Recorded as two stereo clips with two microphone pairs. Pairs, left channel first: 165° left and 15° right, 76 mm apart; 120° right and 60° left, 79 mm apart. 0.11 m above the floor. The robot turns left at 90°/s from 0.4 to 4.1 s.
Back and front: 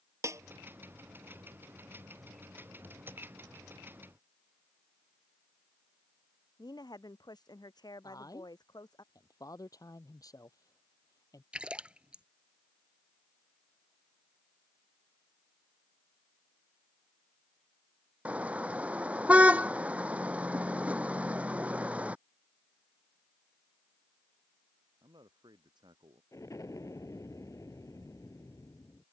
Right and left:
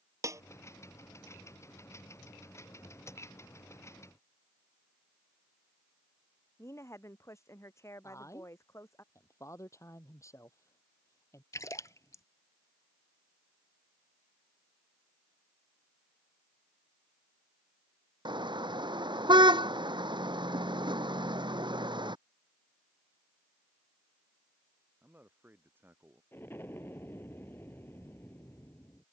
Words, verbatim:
Nina had been pushed in her chair by I the boys close up. And Father Time himself. And I'm not afraid to tackle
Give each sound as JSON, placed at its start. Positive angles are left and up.
{"t": 0.2, "sound": "a snare drum", "azimuth_deg": 25}
{"t": 6.6, "sound": "a woman speaking", "azimuth_deg": -170}
{"t": 8.0, "sound": "a man speaking", "azimuth_deg": -165}
{"t": 11.5, "sound": "a splash", "azimuth_deg": -90}
{"t": 18.2, "sound": "a car horn", "azimuth_deg": 55}
{"t": 25.0, "sound": "a man speaking", "azimuth_deg": -5}
{"t": 26.3, "sound": "an explosion", "azimuth_deg": -175}